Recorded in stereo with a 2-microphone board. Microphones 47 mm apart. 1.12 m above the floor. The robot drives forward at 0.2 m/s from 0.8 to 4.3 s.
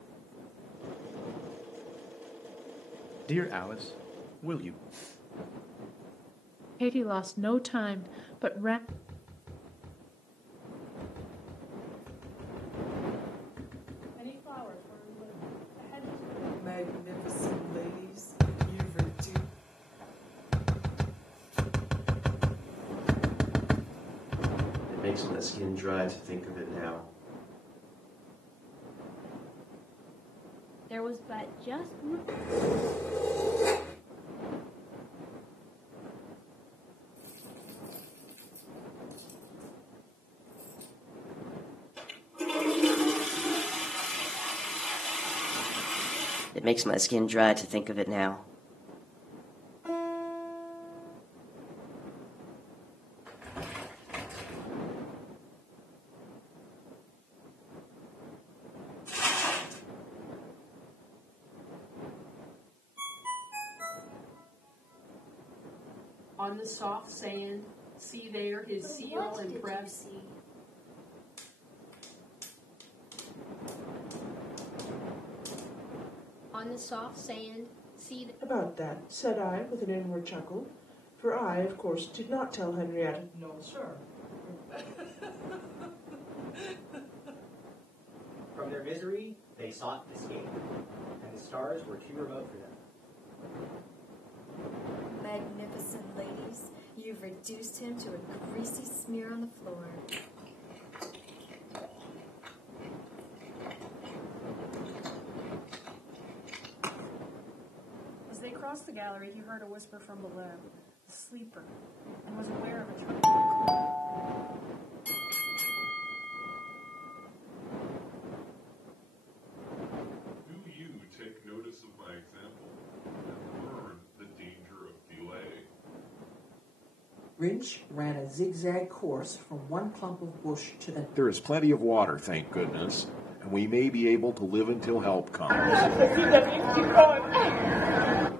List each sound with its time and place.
3.3 s a man speaking: 30° left (ahead or behind), 0.6 m; by 4.8 s 25° left (ahead or behind), 0.7 m
4.9 s breathing: 20° right (ahead or behind), 7.5 m
6.8 s a woman speaking: 10° left (ahead or behind), 0.6 m
8.9 s tapping: 30° right (ahead or behind), 4.5 m
14.2 s a woman speaking: 70° left (ahead or behind), 3 m
16.5 s a woman speaking: 85° left, 3.5 m
18.4 s tapping: 15° right (ahead or behind), 0.8 m
24.9 s a man speaking: 15° right (ahead or behind), 6 m
30.9 s a woman speaking: 30° left (ahead or behind), 0.8 m
32.3 s keys jangling: 90° left, 3.5 m
37.2 s keys jangling: 60° right (ahead or behind), 5 m
42.0 s a toilet flushing: 15° left (ahead or behind), 6 m
46.5 s a man speaking: 10° left (ahead or behind), 0.6 m
49.9 s a guitar: 25° right (ahead or behind), 8.5 m
53.3 s crumpling: 15° right (ahead or behind), 7 m
59.1 s crumpling: 80° left, 6.5 m
63.0 s a ringtone: 50° right (ahead or behind), 1.3 m
66.4 s a woman speaking: 55° right (ahead or behind), 3 m
68.8 s a woman speaking: 70° left (ahead or behind), 4 m
71.4 s a pop: 80° left, 2.5 m
76.5 s a woman speaking: 25° left (ahead or behind), 1.8 m
78.4 s a woman speaking: 85° left, 3 m
83.3 s a woman speaking: 35° right (ahead or behind), 8.5 m
84.7 s a giggle: 15° left (ahead or behind), 1.9 m
88.6 s a man speaking: 30° right (ahead or behind), 7 m
95.1 s a woman speaking: 70° left (ahead or behind), 2.0 m
100.1 s chewing: 15° right (ahead or behind), 3 m
106.8 s a crack: 60° right (ahead or behind), 1.1 m
108.3 s a woman speaking: 55° right (ahead or behind), 1.2 m
113.2 s a doorbell: 15° right (ahead or behind), 0.5 m
115.0 s a bell: 35° left (ahead or behind), 1.8 m
120.5 s a man speaking: 30° right (ahead or behind), 8 m
127.4 s a woman speaking: 85° left, 2.0 m
131.2 s a man speaking: 55° left (ahead or behind), 0.6 m
135.5 s laughter: 45° right (ahead or behind), 0.8 m